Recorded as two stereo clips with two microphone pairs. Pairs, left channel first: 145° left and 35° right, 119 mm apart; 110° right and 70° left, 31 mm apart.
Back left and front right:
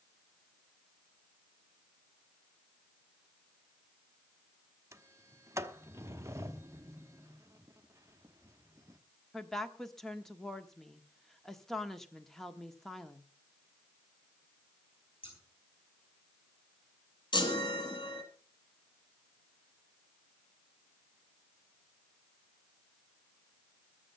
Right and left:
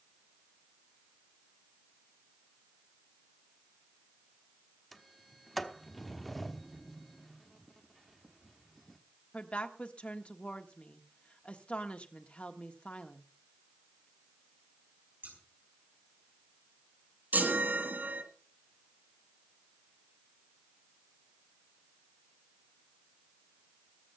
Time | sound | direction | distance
4.9 | a sliding door | 20° right | 1.0 m
9.3 | a woman speaking | 130° right | 1.3 m
15.2 | scissors | 100° left | 5.5 m
17.3 | a chime | 95° left | 2 m